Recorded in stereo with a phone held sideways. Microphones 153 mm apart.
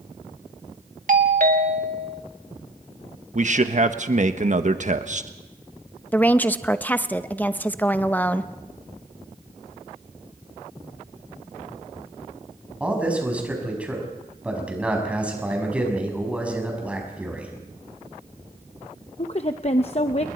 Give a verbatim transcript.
We should have to make another test. The Rangers protested against his going alone. All this was strictly true, but it did not pacify McGivney, who was in a black fury. Who could have been so wicked?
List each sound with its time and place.
1.1 s a doorbell: 65° right (ahead or behind), 1.8 m
3.4 s a man speaking: 50° right (ahead or behind), 1.3 m
6.1 s a woman speaking: 10° left (ahead or behind), 0.8 m
12.8 s a man speaking: 10° right (ahead or behind), 5.5 m
19.2 s a woman speaking: 45° left (ahead or behind), 0.6 m